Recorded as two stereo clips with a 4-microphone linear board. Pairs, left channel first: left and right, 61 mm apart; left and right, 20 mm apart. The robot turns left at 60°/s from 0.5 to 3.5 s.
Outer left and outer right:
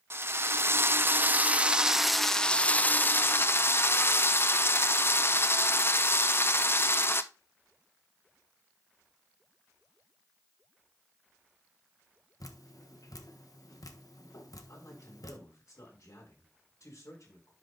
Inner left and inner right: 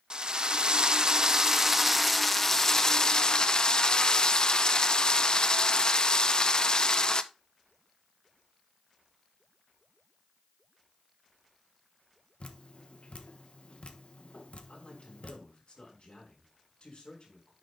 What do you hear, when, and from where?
0.1 s a drill: 85° right, 0.6 m; by 7.2 s 95° left, 0.6 m
12.4 s dripping: 75° left (ahead or behind), 1.1 m
14.7 s a man speaking: 60° left (ahead or behind), 4.5 m